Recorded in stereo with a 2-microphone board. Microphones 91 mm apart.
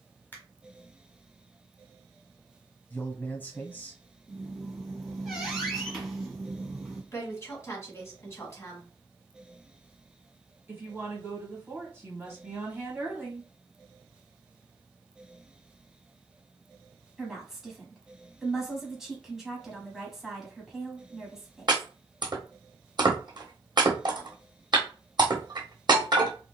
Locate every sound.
0.3 s a finger snap: 20° left (ahead or behind), 1.0 m
2.9 s a man speaking: 20° left (ahead or behind), 1.1 m
4.3 s a squeak: centre (ahead or behind), 1.3 m
7.1 s a woman speaking: 30° left (ahead or behind), 1.8 m
10.7 s a woman speaking: 25° right (ahead or behind), 1.4 m
17.2 s a woman speaking: 5° right (ahead or behind), 1.3 m
21.7 s chopping: 55° right (ahead or behind), 1.3 m